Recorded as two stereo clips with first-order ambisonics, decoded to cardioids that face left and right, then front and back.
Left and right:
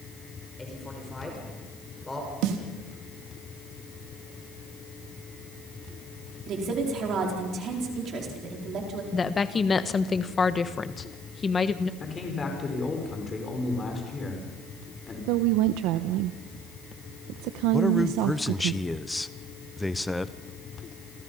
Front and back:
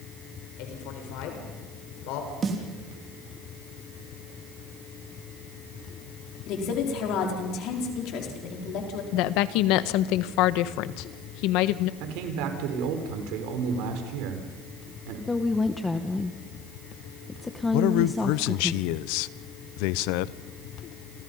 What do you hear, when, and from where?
0.6 s a man speaking: 10° left, 5 m
2.4 s a snare drum: 110° right, 3 m
6.5 s a woman speaking: 35° right, 4.5 m
9.1 s a woman speaking: 15° left, 1.2 m
12.0 s a man speaking: 160° left, 4.5 m
15.3 s a woman speaking: 75° right, 1.0 m
17.7 s a man speaking: 5° left, 0.7 m